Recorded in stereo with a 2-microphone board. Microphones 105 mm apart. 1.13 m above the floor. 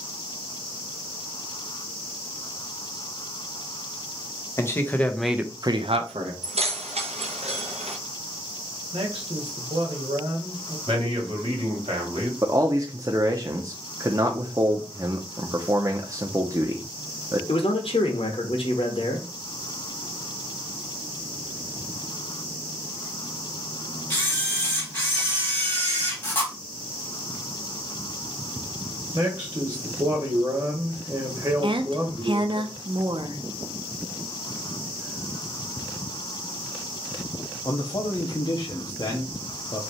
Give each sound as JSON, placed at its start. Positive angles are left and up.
{"t": 4.6, "sound": "a man speaking", "side_deg": 25, "distance_m": 1.0}
{"t": 6.4, "sound": "keys jangling", "side_deg": -85, "distance_m": 0.6}
{"t": 8.9, "sound": "a man speaking", "side_deg": -65, "distance_m": 1.3}
{"t": 10.9, "sound": "a man speaking", "side_deg": -60, "distance_m": 1.8}
{"t": 12.4, "sound": "a man speaking", "side_deg": -35, "distance_m": 0.5}
{"t": 17.5, "sound": "a man speaking", "side_deg": 65, "distance_m": 1.1}
{"t": 24.1, "sound": "a camera shutter", "side_deg": 20, "distance_m": 2.0}
{"t": 29.1, "sound": "a man speaking", "side_deg": -40, "distance_m": 1.2}
{"t": 31.6, "sound": "a woman speaking", "side_deg": -55, "distance_m": 0.6}
{"t": 37.6, "sound": "a man speaking", "side_deg": 45, "distance_m": 0.7}